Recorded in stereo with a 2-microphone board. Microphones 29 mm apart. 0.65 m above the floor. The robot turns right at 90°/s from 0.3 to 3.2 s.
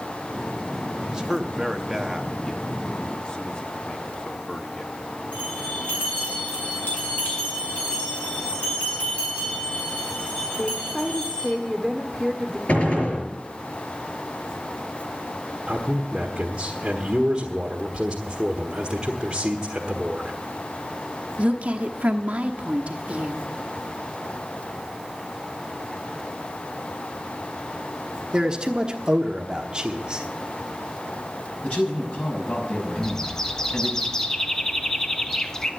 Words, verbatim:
It's hurt very bad, you know, as soon as it makes it hurt again. The excited Stavia then appeared to be Aku napkins and ewers of water were placed before them as they took their seats at the board. Look at it from my point of view. There is too much odor about cheese. The children of Connor got their opinion, and they...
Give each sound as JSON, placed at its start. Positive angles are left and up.
{"t": 1.0, "sound": "a man speaking", "side_deg": -25, "distance_m": 1.2}
{"t": 5.3, "sound": "a bell", "side_deg": 60, "distance_m": 8.0}
{"t": 10.5, "sound": "a woman speaking", "side_deg": 5, "distance_m": 1.5}
{"t": 12.7, "sound": "a gunshot", "side_deg": 45, "distance_m": 5.0}
{"t": 15.7, "sound": "a man speaking", "side_deg": -30, "distance_m": 1.4}
{"t": 21.4, "sound": "a woman speaking", "side_deg": -55, "distance_m": 1.1}
{"t": 28.3, "sound": "a man speaking", "side_deg": -35, "distance_m": 1.1}
{"t": 31.6, "sound": "a man speaking", "side_deg": 50, "distance_m": 5.5}
{"t": 33.0, "sound": "a bird", "side_deg": 20, "distance_m": 1.0}